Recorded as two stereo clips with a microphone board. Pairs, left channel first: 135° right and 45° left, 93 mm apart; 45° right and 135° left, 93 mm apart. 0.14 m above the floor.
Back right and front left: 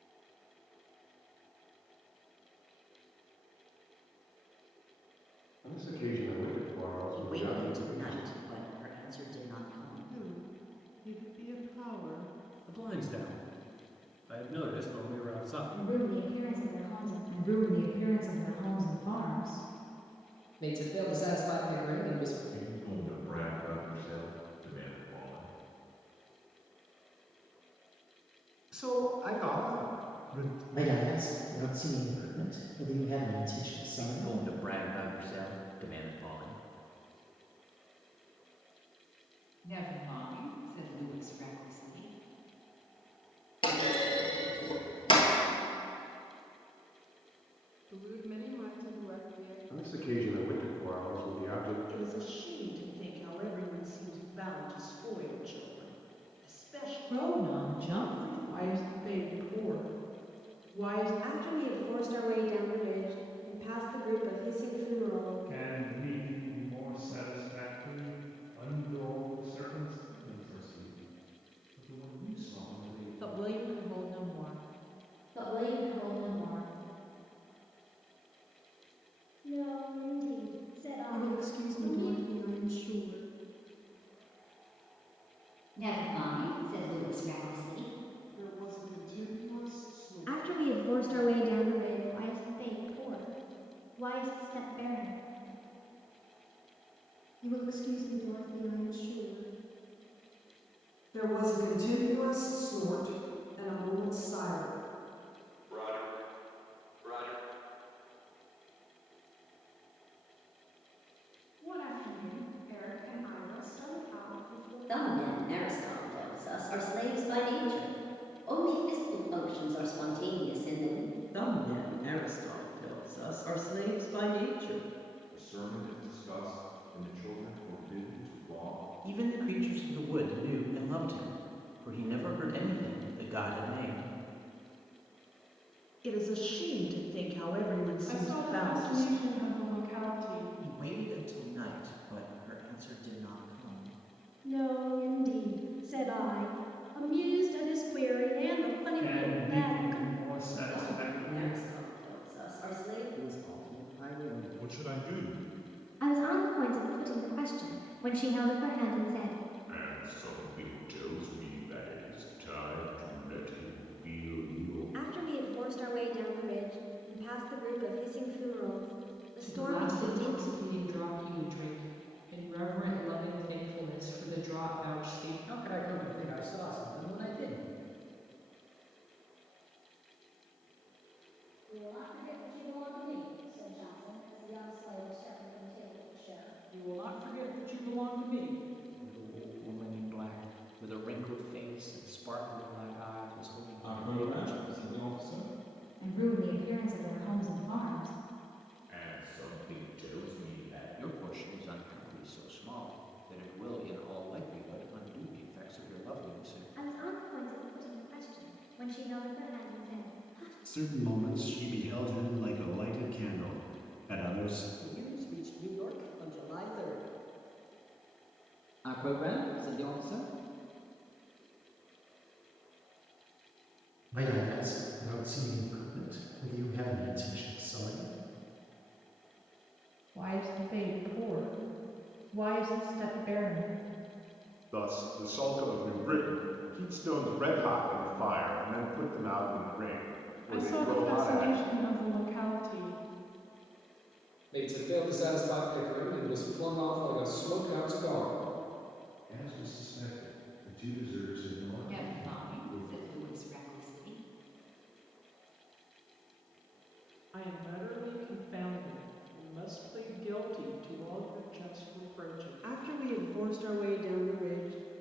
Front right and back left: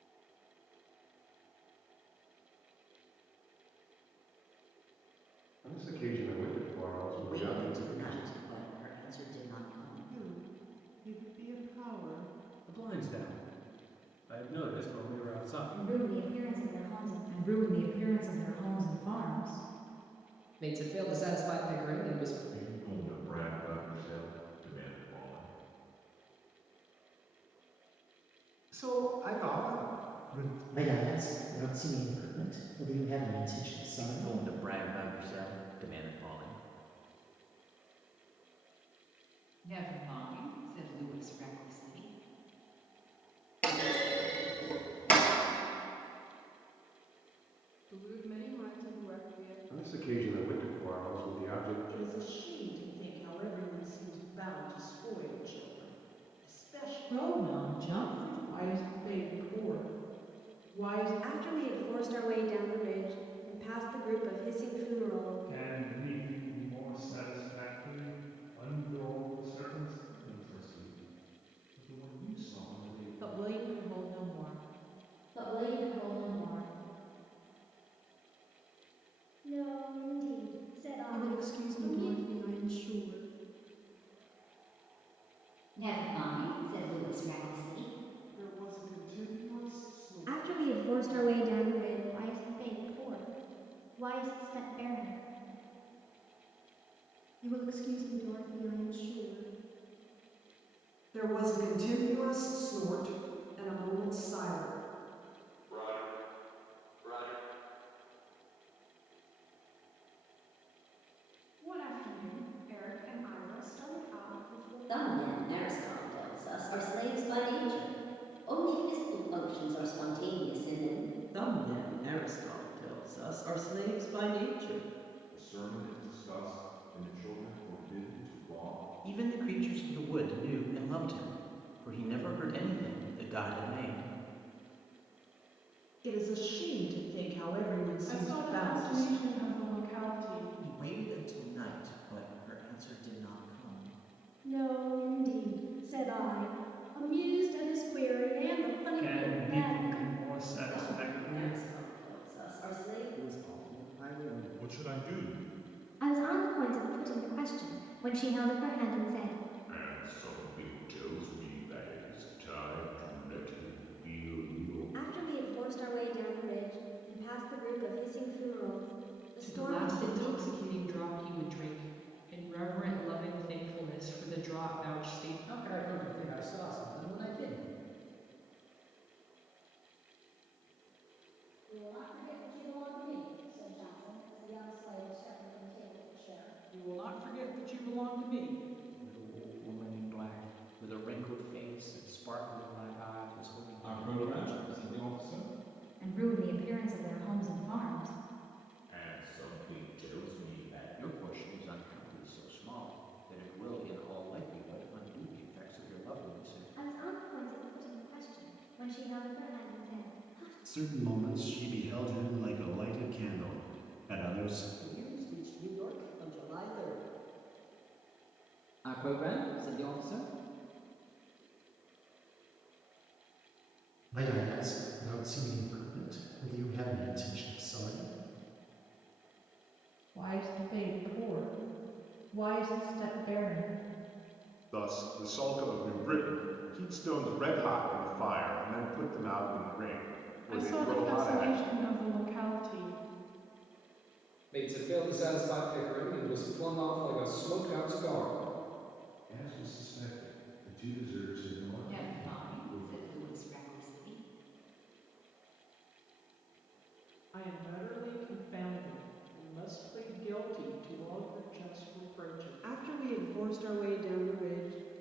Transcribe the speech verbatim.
On this occasion, I waited for her He waited until night, but her answer did not come. Hmm. He'd be a power. The blinds down. I have noticed when we were outside. And ruin the appearance of their homes and, and ruin the appearance of their homes and farms. Makes it fail to satisfy my cravings. Are you going to brag about yourself? Demanded Molly. So I got her. May I ask, without seeming impertinent, whether you had any intention of selling? Are you going to brag about yourself? Demanded Molly. Never mind, said Louis recklessly. To lewd many minds into acquiescence. On this occasion, I waited for hours with the object. It is a shame to think how everyone seems bound to spoil children, especially. Pronoun jump for the wisest baby poor. Wise. After we had forced our way down the ridge and past the group of hissing fumarole. Can anything be more satisfactory under all the circumstances? But the one we saw really. But William could hold no more. But William could hold no more. No, indeed, said I. You will excuse me, Dorothy, I am sure. Never mind, said Louis recklessly. There was a continuous slope. After we had forced our way down the ridge, wisest babe poor, wisest step barren. You will excuse me, Dorothy, I am sure. There was a continuous snort and a moment's silence. Roger. Roger. One afternoon, Eric and Ira started out with what some men, Aristotle tells us, are slaves by nature. Only physical functions are spontaneous in them. Some men, Aristotle tells us, are slaves by nature. The sermon is discussed, and the children forbidden to walk. Even the creatures of the wood knew and loved him, for he never hurt anything that God had made. It is a shame to think how everyone seems bound. I saw the fascination of the locality. He waited until night, but her answer did not come. No, indeed, said I, amused at his query and the funny Can bit bad. Can anything be more satisfactory? Aristotle tells us our slave. It was awful. I warned you. What should I do? I was on the point of putting the question when she held up her hand and said, and something tells me that it is time to let him feel your... After we had forced our way down the ridge and past the group of hissing fumaroles, the to the last intoxicating drop he would drink, in reverent loving thankfulness for the draught vouchsafed. How could I come to think I saw something when I didn't? We will not forget that you belong to me, said Johnson, as the young slave was shuffling from table to chair. You will not forget that you belong to me. The little old woman in black, with a wrinkled face and sparkling black eyes, was holding our program, said the officer. And ruin the appearance of their homes and farms. And something tells me that your portion is unhappily so small that it will in all likelihood undo the effects of your loveliness. And I was on the point of putting the question when she held up her hand and said, hush. Certain moments she beheld him like a lighted candle. At others, the news reached New York on July third. Our program, said the officer. May I ask, without seeming impertinent, whether you have any intention of selling? Wisest babe poor, wisest step barren. Thus, the Psalter of New Britain heats stones red hot in a fire and then put them out in the rain, where I they saw grow the hot fascination of the locality. Made to fail to satisfy Pickering and was flung off like a smoked out cigar. As we suspected, the two deserters had gone. Never mind, said Louis recklessly. I am utterly confounded and must plead guilty to all your just reproaches. After we had forced our way down the ridge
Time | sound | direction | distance
5.6 | a man speaking | 115° right | 2.5 m
7.2 | a man speaking | 40° right | 1.7 m
10.1 | a woman speaking | 150° left | 1.3 m
12.7 | a man speaking | 50° right | 1.3 m
15.7 | a woman speaking | 110° right | 2.5 m
17.3 | a woman speaking | 115° right | 2.0 m
20.6 | a man speaking | 140° right | 1.9 m
22.5 | a man speaking | 80° right | 2 m
28.7 | a man speaking | 115° left | 1.2 m
30.7 | a man speaking | 100° right | 2 m
34.0 | a man speaking | 175° right | 1.2 m
39.6 | a woman speaking | 130° right | 1.8 m
43.6 | a clunk | 120° right | 1.2 m
47.9 | a woman speaking | 5° right | 1.1 m
49.7 | a man speaking | 85° right | 1.8 m
51.9 | a woman speaking | 40° right | 2.0 m
57.1 | a woman speaking | 25° right | 1.8 m
58.5 | a woman speaking | 55° right | 2 m
61.2 | a woman speaking | 45° left | 1.2 m
65.5 | a woman speaking | 30° right | 1.8 m
70.1 | a man speaking | 35° right | 2 m
73.2 | a woman speaking | 145° left | 1.2 m
75.3 | a woman speaking | 65° right | 2.5 m
79.4 | a woman speaking | 140° right | 2 m
81.1 | a woman speaking | 120° right | 1.2 m
85.8 | a woman speaking | 60° right | 2.5 m
88.4 | a woman speaking | 110° right | 2 m
90.3 | a woman speaking | 155° left | 1.4 m
92.1 | a woman speaking | straight behind | 1.4 m
97.4 | a woman speaking | 120° right | 1.9 m
101.1 | a woman speaking | 125° right | 1.8 m
105.7 | a man speaking | 50° right | 2.5 m
107.0 | a man speaking | 50° right | 2 m
111.6 | a woman speaking | 160° right | 1.5 m
114.9 | a woman speaking | 60° right | 2.5 m
121.3 | a woman speaking | 175° left | 1.5 m
125.3 | a man speaking | 45° right | 1.5 m
129.0 | a man speaking | 25° left | 1.2 m
136.0 | a woman speaking | 60° right | 1.4 m
138.1 | a woman speaking | 20° right | 1.8 m
140.6 | a man speaking | 5° right | 1.5 m
144.4 | a woman speaking | 120° left | 1.2 m
149.0 | a woman speaking | 150° right | 1.3 m
150.7 | a woman speaking | 45° right | 1.7 m
153.2 | a man speaking | 105° right | 1.6 m
154.6 | a man speaking | 105° left | 1.2 m
156.0 | a woman speaking | 105° right | 1.4 m
159.7 | a man speaking | 5° right | 1.8 m
164.9 | a woman speaking | 35° right | 1.3 m
169.4 | a woman speaking | 30° left | 1.2 m
175.5 | a man speaking | 75° right | 1.9 m
181.7 | a woman speaking | 50° right | 2 m
186.7 | a woman speaking | 45° left | 1.1 m
188.9 | a man speaking | 15° right | 1.0 m
193.8 | a man speaking | 120° right | 2.5 m
196.0 | a woman speaking | 125° right | 1.8 m
198.9 | a man speaking | 30° right | 2 m
201.0 | a man speaking | 45° right | 1.1 m
206.8 | a woman speaking | 55° right | 1.9 m
210.7 | a man speaking | straight behind | 1.1 m
214.8 | a man speaking | 150° left | 1.1 m
218.8 | a man speaking | 90° right | 1.2 m
224.1 | a man speaking | 60° left | 1.7 m
230.2 | a woman speaking | 30° right | 2 m
234.7 | a man speaking | 40° left | 1.0 m
240.5 | a woman speaking | 155° right | 1.2 m
244.5 | a man speaking | 115° right | 2.5 m
249.3 | a man speaking | 75° right | 2 m
251.8 | a woman speaking | 20° right | 1.7 m
257.3 | a woman speaking | 40° right | 1.4 m
262.6 | a woman speaking | 75° left | 1.0 m